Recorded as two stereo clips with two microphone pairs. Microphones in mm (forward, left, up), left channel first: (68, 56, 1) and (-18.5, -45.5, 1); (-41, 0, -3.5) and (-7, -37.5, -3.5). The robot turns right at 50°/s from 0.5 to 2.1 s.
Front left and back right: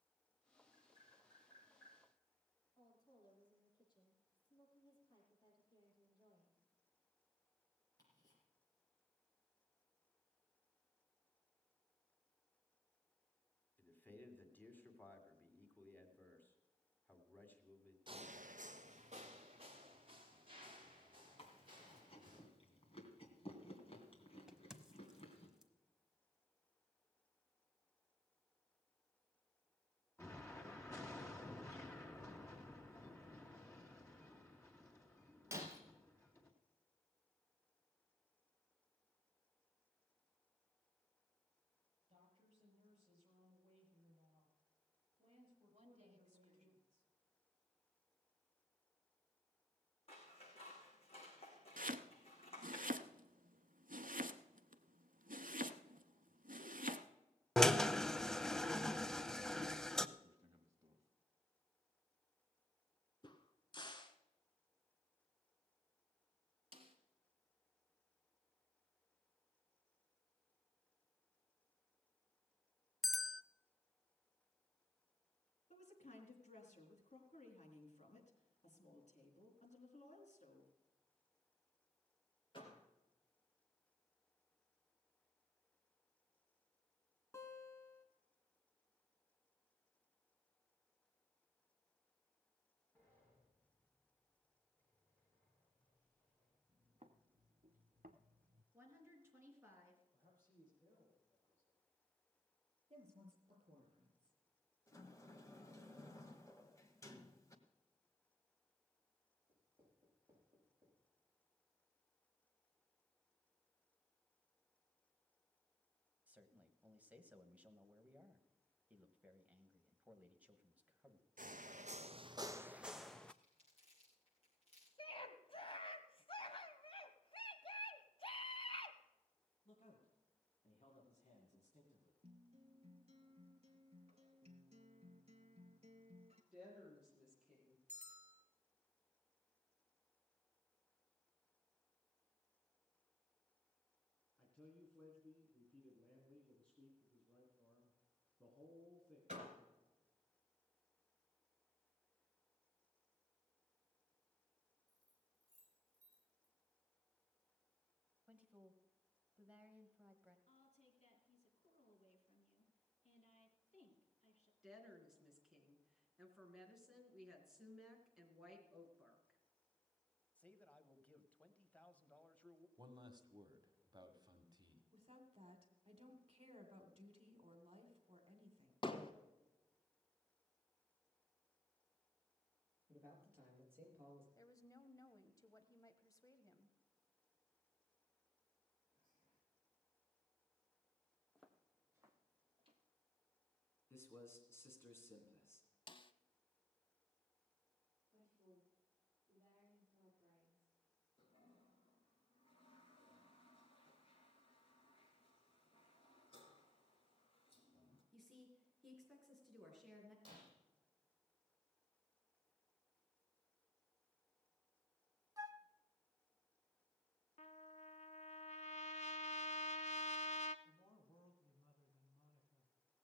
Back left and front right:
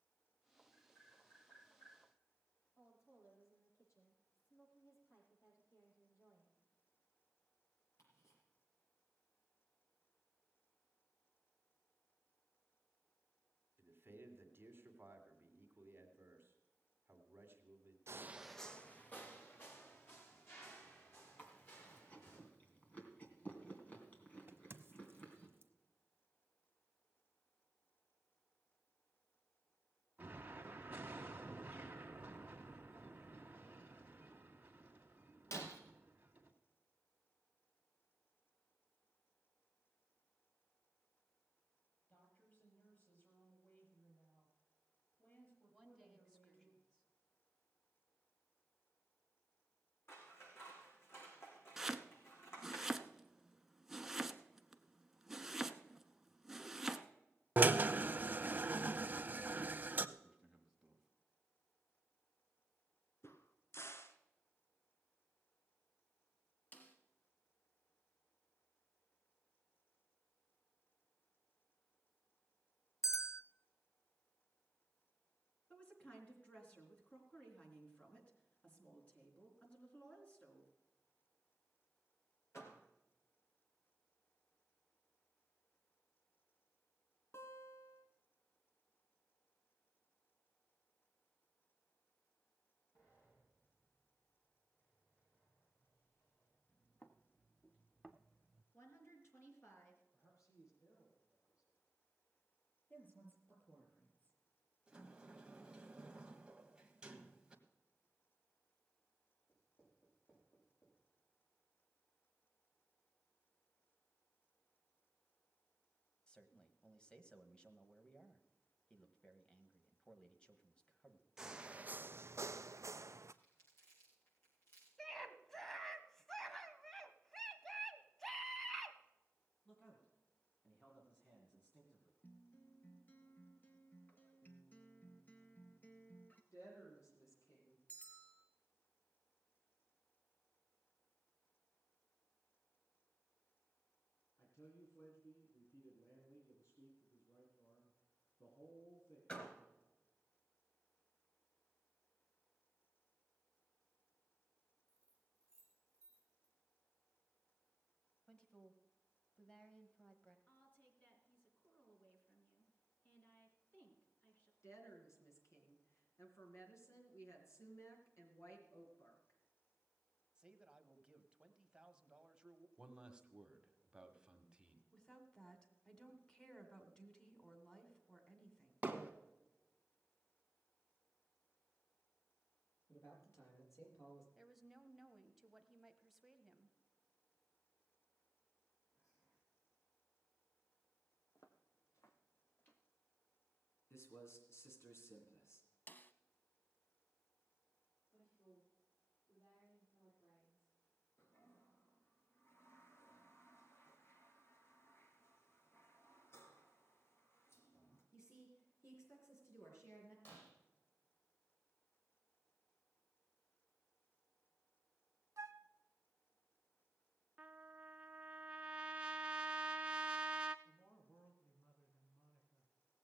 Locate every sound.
0.7 s tapping: 75° left, 9.5 m; by 1.9 s 135° left, 9.5 m
2.8 s a woman speaking: 110° left, 6 m
8.0 s ticking: 110° left, 4.5 m
13.8 s a man speaking: 20° right, 2 m
18.1 s footsteps: 75° right, 0.5 m; by 22.4 s 175° left, 5.5 m
21.4 s chewing: 80° left, 2.5 m
24.5 s a crack: 45° right, 1.0 m
30.2 s an explosion: 10° right, 2 m
35.5 s breaking glass: 160° left, 2 m
42.1 s a woman speaking: straight behind, 6 m
45.7 s a woman speaking: 155° right, 1.6 m
50.1 s scissors: 95° left, 5 m
51.8 s chopping: 135° right, 0.7 m
57.6 s a drill: 30° right, 0.6 m
60.2 s a man speaking: 140° right, 1.3 m
63.2 s a crack: 105° left, 1.0 m
66.7 s a snare drum: 175° right, 1.6 m
73.0 s a bell: 140° left, 0.5 m
75.7 s a woman speaking: 75° left, 3.5 m
82.5 s a door slam: 100° left, 3.5 m
87.3 s a guitar: 115° left, 1.8 m
93.0 s a sliding door: 125° left, 7 m
96.7 s footsteps: 175° left, 1.7 m; by 98.6 s 130° right, 1.3 m
98.7 s a woman speaking: 160° left, 3.5 m
100.1 s a man speaking: 125° left, 6.5 m
102.9 s a woman speaking: 175° right, 7 m
104.9 s a sliding door: 10° left, 1.3 m
109.5 s writing: 160° left, 7 m
116.3 s a man speaking: 165° left, 1.2 m
121.4 s footsteps: 130° right, 0.6 m; by 123.3 s 30° right, 0.8 m
123.4 s crumpling: 90° left, 5.5 m
125.0 s a scream: 55° left, 1.2 m
129.7 s a man speaking: 75° left, 2.5 m
132.2 s a guitar: 175° right, 1.2 m
136.5 s a woman speaking: 145° left, 6.5 m
137.9 s a bell: 70° left, 4.5 m
144.4 s a man speaking: 130° left, 2.5 m
149.3 s a door slam: 165° right, 3 m
154.9 s keys jangling: 165° left, 7.5 m
158.3 s a woman speaking: 165° left, 1.1 m
160.5 s a woman speaking: 80° left, 3.5 m
164.6 s a woman speaking: 145° left, 3 m
170.3 s a man speaking: 5° right, 1.0 m
172.8 s a man speaking: 110° right, 1.4 m
174.9 s a woman speaking: 165° right, 2.5 m
178.8 s hammering: 5° left, 1.3 m
182.9 s a man speaking: 155° left, 6 m
184.3 s a woman speaking: 35° left, 1.0 m
188.9 s whispering: 155° left, 6 m
191.3 s footsteps: 135° left, 1.6 m; by 192.8 s 175° right, 1.8 m
193.9 s a man speaking: 120° left, 2.5 m
195.9 s a snare drum: 90° left, 0.6 m
198.1 s a woman speaking: 165° left, 9 m
201.2 s a toilet flushing: 95° left, 1.9 m
208.1 s a woman speaking: 140° left, 4 m
210.2 s breaking glass: 175° left, 6.5 m
215.4 s a flute: 65° right, 0.6 m
217.4 s a trumpet: 15° left, 0.7 m
220.7 s a man speaking: 100° left, 1.8 m